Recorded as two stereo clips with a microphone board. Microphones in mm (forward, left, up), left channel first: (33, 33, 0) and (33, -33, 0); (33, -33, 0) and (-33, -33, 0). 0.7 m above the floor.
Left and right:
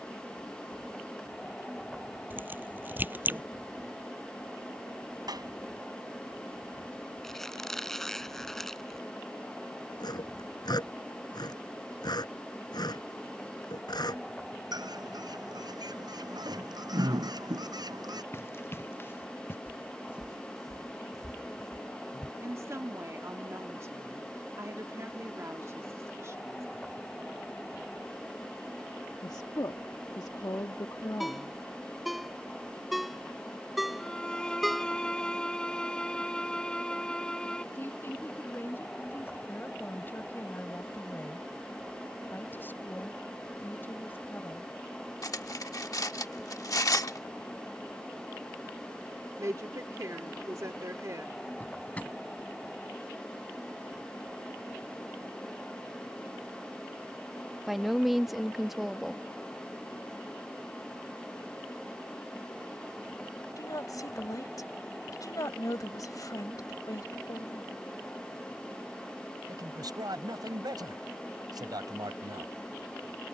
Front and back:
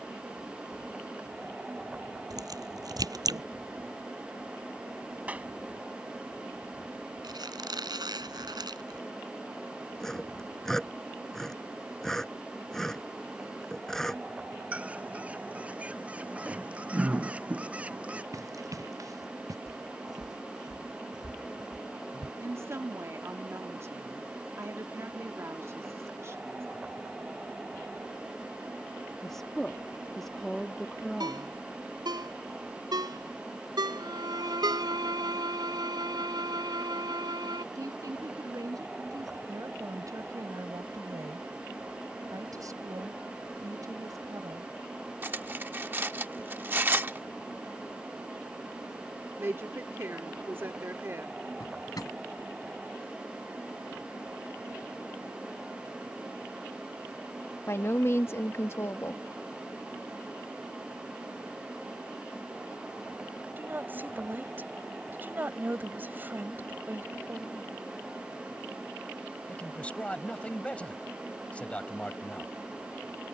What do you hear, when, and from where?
2.3 s a crack: 155° right
5.3 s a clap: 110° right
7.2 s a squeak: 175° left
10.0 s sawing: 85° left
14.7 s a bird: 110° right
18.3 s running footsteps: 145° left
19.7 s footsteps: 155° right; by 22.3 s 165° left
22.4 s a woman speaking: 130° right
29.2 s a woman speaking: 85° left
31.2 s a ringtone: straight behind
34.0 s a violin: 165° left
37.8 s a woman speaking: 150° left
39.5 s a woman speaking: 150° left
45.2 s cutlery clinking: 120° left
49.4 s a woman speaking: 130° right
51.6 s a drawer: 20° left
57.7 s a woman speaking: 5° right
63.6 s a woman speaking: 120° left
69.5 s a man speaking: 70° right